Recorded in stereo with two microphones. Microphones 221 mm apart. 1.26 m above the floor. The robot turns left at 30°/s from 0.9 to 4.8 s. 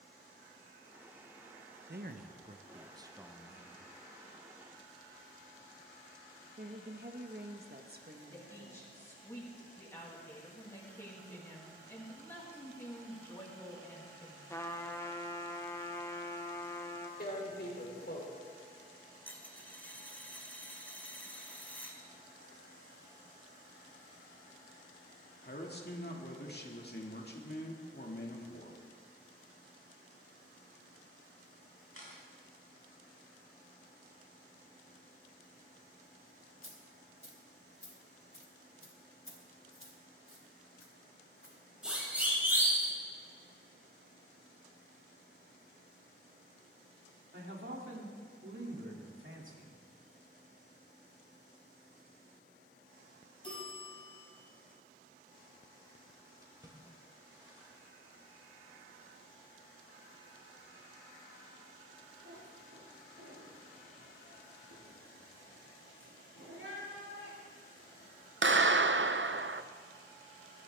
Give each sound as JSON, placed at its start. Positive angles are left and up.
{"t": 1.9, "sound": "a man speaking", "azimuth_deg": -130, "distance_m": 0.8}
{"t": 6.6, "sound": "a woman speaking", "side_deg": -45, "distance_m": 1.2}
{"t": 8.3, "sound": "a woman speaking", "side_deg": 10, "distance_m": 2.5}
{"t": 14.5, "sound": "a trumpet", "side_deg": 15, "distance_m": 1.0}
{"t": 17.2, "sound": "tearing paper", "side_deg": 50, "distance_m": 3.0}
{"t": 19.3, "sound": "a dropped coin", "side_deg": 5, "distance_m": 1.5}
{"t": 25.4, "sound": "a man speaking", "side_deg": 50, "distance_m": 2.0}
{"t": 31.9, "sound": "a camera shutter", "side_deg": -80, "distance_m": 4.5}
{"t": 36.6, "sound": "a dropped coin", "side_deg": 65, "distance_m": 2.5}
{"t": 41.8, "sound": "a siren", "side_deg": -5, "distance_m": 5.5}
{"t": 47.3, "sound": "a man speaking", "side_deg": -60, "distance_m": 2.5}
{"t": 53.4, "sound": "a bell", "side_deg": 25, "distance_m": 6.0}
{"t": 56.4, "sound": "a splash", "side_deg": -15, "distance_m": 2.5}
{"t": 62.2, "sound": "a cat meowing", "side_deg": -65, "distance_m": 5.5}
{"t": 68.4, "sound": "a clap", "side_deg": -60, "distance_m": 0.5}